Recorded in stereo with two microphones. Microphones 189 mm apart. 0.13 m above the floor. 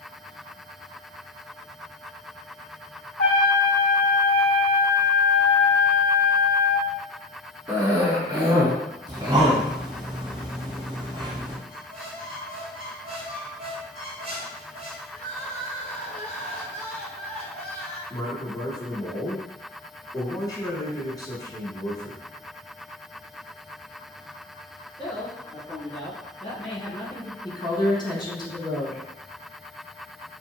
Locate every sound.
3.2 s a trumpet: 65° left (ahead or behind), 1.9 m
7.7 s a cough: 20° right (ahead or behind), 1.7 m
9.1 s breathing: 25° right (ahead or behind), 1.1 m
11.7 s a squeak: 35° right (ahead or behind), 1.1 m
15.1 s crying: 40° left (ahead or behind), 1.2 m
18.1 s a man speaking: 20° left (ahead or behind), 1.2 m
25.0 s a man speaking: 30° left (ahead or behind), 1.2 m
27.4 s a woman speaking: 25° left (ahead or behind), 1.1 m